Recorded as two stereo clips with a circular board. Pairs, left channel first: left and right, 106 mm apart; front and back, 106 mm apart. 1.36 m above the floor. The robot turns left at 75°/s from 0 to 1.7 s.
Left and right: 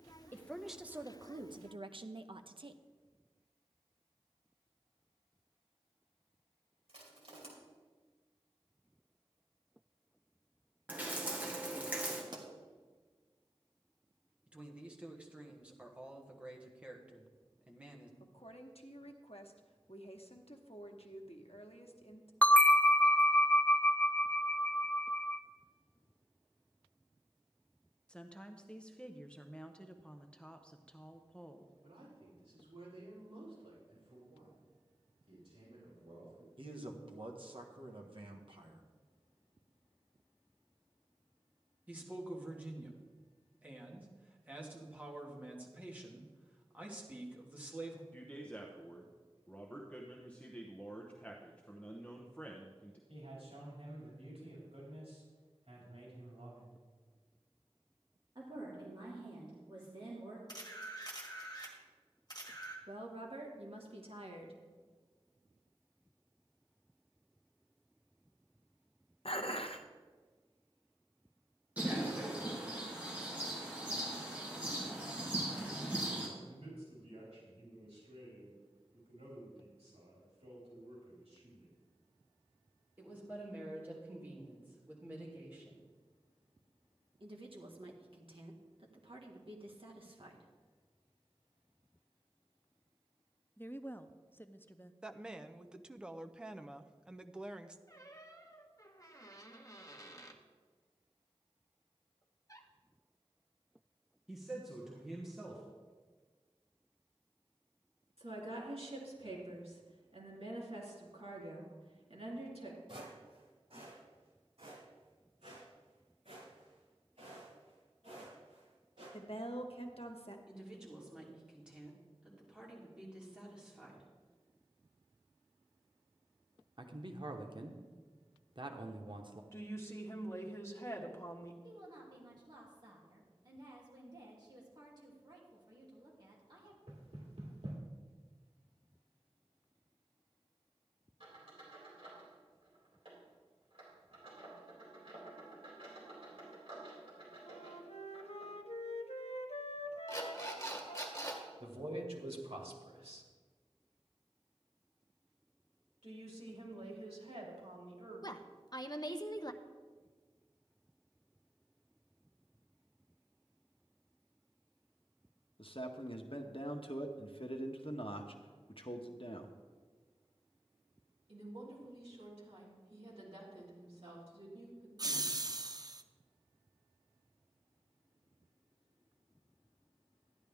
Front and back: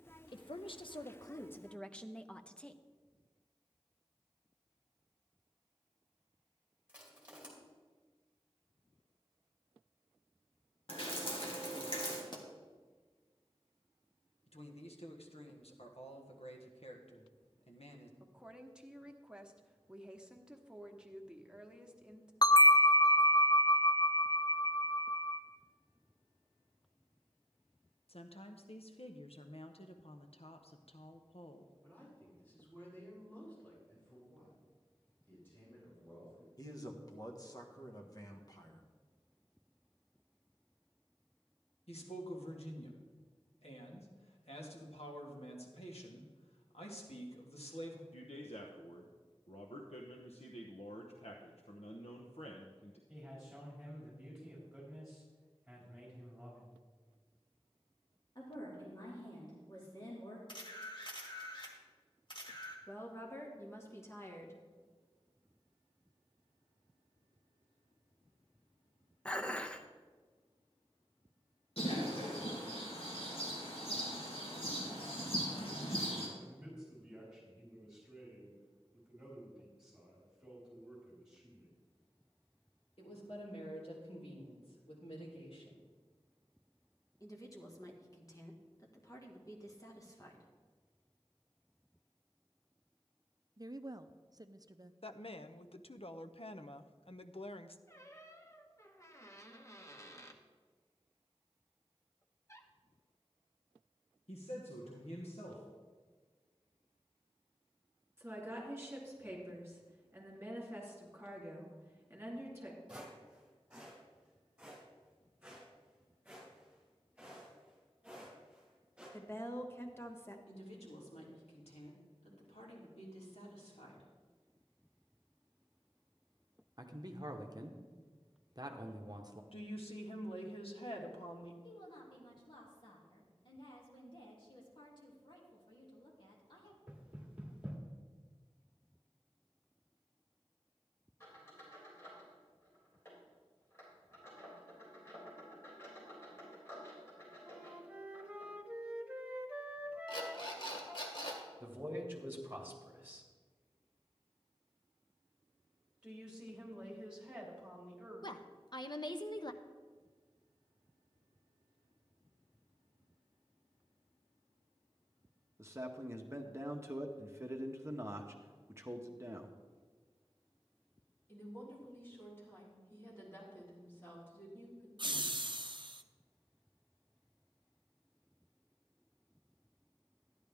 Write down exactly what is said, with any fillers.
It furnished a sort of clue to the direction they ought to take. Between these two extremes are all the grades of character, and man is... According to your request, we hasten to forward you the earliest in... Sometimes these figures are mounted upon the tops of tall poles. But I think this is where they are most like that for what? The attainment of wealth. He is a bloodsucker and a vampire. He spoke of Virginia, and as to the power of emancipation, I speak of the slave... A few days afterward, Robert Goodman received a large package from an unknown friend. He had shown him the beauty of goodness and made him love it. A bird in my hand was then worked. Well, Robert, you must be tired. It was but a marriage of convenience with mitigation. Individuals might be content, but the party would be dissatisfied. Very well, said Mister Beth. That man with the two dollar Panama and the glaring... He said so to himself. So I got his ship's papers and the manifest of cargo, and undertook... The bell kept on set. Individuals might be content, but the party would be dissatisfied. I can be Harlequin. That only wants luck. Do you see him lay his head upon the... He will not be much loss, sire. And as, when dead, she was far too frightful for you to look at, I have... The voyage was prosperous. Do you see him lay his head upon the earth? Well, I am amazingly glad. The sapling has bent down to it and fitted into the notch, which holds it down. In a wonderfully short time, he had adapted himself to the new...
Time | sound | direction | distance
0.3 | a woman speaking | 25° left | 0.6 m
6.9 | crushing | 105° right | 2.5 m
10.9 | dripping | 20° right | 1.8 m
12.3 | a pop | 45° right | 1.6 m
14.5 | a man speaking | 10° right | 1.4 m
18.2 | a woman speaking | 100° left | 1.0 m
22.4 | a bell | 15° left | 0.5 m
28.1 | a woman speaking | 10° left | 0.6 m
31.8 | a man speaking | 75° right | 5.5 m
33.9 | a man speaking | 70° right | 5.5 m
36.6 | a man speaking | 55° right | 1.5 m
41.9 | a man speaking | 15° right | 1.8 m
48.1 | a man speaking | 10° left | 0.9 m
53.1 | a man speaking | 90° right | 6 m
58.4 | a woman speaking | 50° right | 2.5 m
60.5 | a camera shutter | 40° left | 1.7 m
62.9 | a woman speaking | 65° right | 1.7 m
69.2 | dishes clattering | 75° left | 0.7 m
71.8 | a bird | 15° right | 3 m
76.4 | a man speaking | 95° right | 4 m
83.0 | a woman speaking | 20° right | 4 m
87.2 | a woman speaking | 60° right | 1.8 m
93.6 | a woman speaking | 150° left | 0.5 m
95.0 | a woman speaking | 10° right | 0.6 m
97.9 | a squeak | 45° left | 0.9 m
104.3 | a man speaking | 5° right | 1.5 m
108.2 | a woman speaking | 110° right | 3 m
112.9 | footsteps | 100° right | 2.5 m
119.1 | a woman speaking | 65° left | 1.2 m
120.5 | a woman speaking | 10° right | 3 m
126.8 | a man speaking | 130° right | 0.9 m
129.5 | a woman speaking | 25° left | 1.6 m
131.6 | a woman speaking | 40° right | 2.5 m
136.9 | knocking | 100° right | 1.8 m
141.2 | a squeak | 65° right | 4 m
147.5 | a flute | 100° left | 0.7 m
150.1 | an alarm clock | 30° left | 2.0 m
151.6 | a man speaking | 110° right | 1.9 m
156.0 | a woman speaking | 100° right | 3 m
158.2 | a woman speaking | 45° left | 0.7 m
165.6 | a man speaking | 115° left | 0.8 m
171.3 | a woman speaking | 70° right | 3.5 m
175.0 | laughter | 140° right | 0.7 m